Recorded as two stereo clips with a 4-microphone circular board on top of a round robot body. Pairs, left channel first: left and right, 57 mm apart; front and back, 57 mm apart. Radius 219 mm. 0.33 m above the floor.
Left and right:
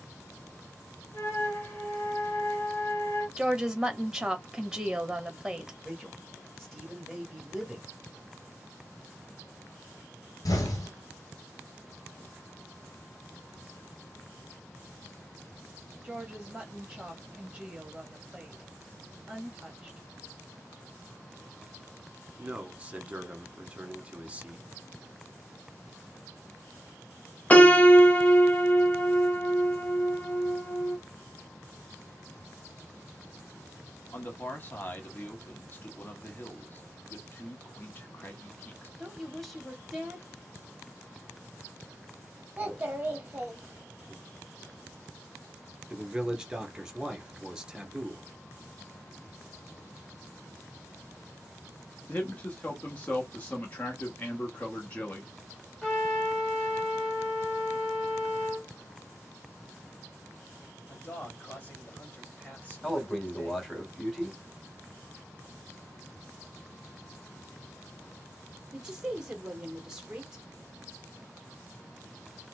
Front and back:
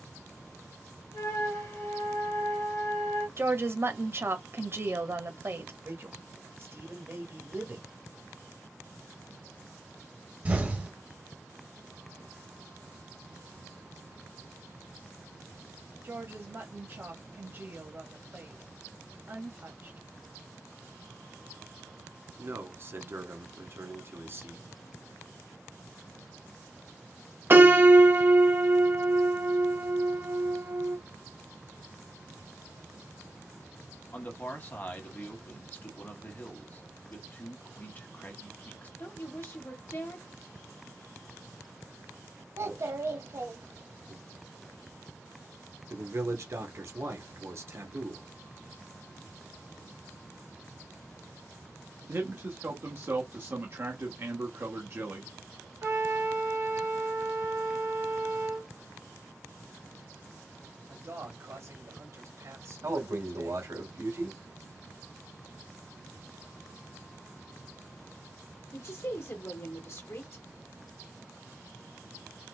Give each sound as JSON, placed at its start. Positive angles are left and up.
{"t": 1.1, "sound": "a flute", "azimuth_deg": 30, "distance_m": 1.4}
{"t": 3.4, "sound": "a woman speaking", "azimuth_deg": -165, "distance_m": 1.4}
{"t": 5.8, "sound": "a man speaking", "azimuth_deg": 175, "distance_m": 1.9}
{"t": 10.4, "sound": "an explosion", "azimuth_deg": 115, "distance_m": 1.2}
{"t": 16.0, "sound": "a woman speaking", "azimuth_deg": -165, "distance_m": 1.6}
{"t": 22.4, "sound": "a man speaking", "azimuth_deg": -150, "distance_m": 1.4}
{"t": 27.5, "sound": "a piano", "azimuth_deg": 145, "distance_m": 1.1}
{"t": 34.1, "sound": "a man speaking", "azimuth_deg": 45, "distance_m": 1.7}
{"t": 39.0, "sound": "a woman speaking", "azimuth_deg": 0, "distance_m": 1.8}
{"t": 42.6, "sound": "a child speaking", "azimuth_deg": -165, "distance_m": 1.2}
{"t": 45.9, "sound": "a man speaking", "azimuth_deg": -165, "distance_m": 2.0}
{"t": 52.1, "sound": "a man speaking", "azimuth_deg": 145, "distance_m": 1.2}
{"t": 55.8, "sound": "a trumpet", "azimuth_deg": 165, "distance_m": 2.5}
{"t": 60.9, "sound": "a man speaking", "azimuth_deg": 150, "distance_m": 2.5}
{"t": 62.8, "sound": "a man speaking", "azimuth_deg": 170, "distance_m": 2.5}
{"t": 68.7, "sound": "a woman speaking", "azimuth_deg": -15, "distance_m": 1.4}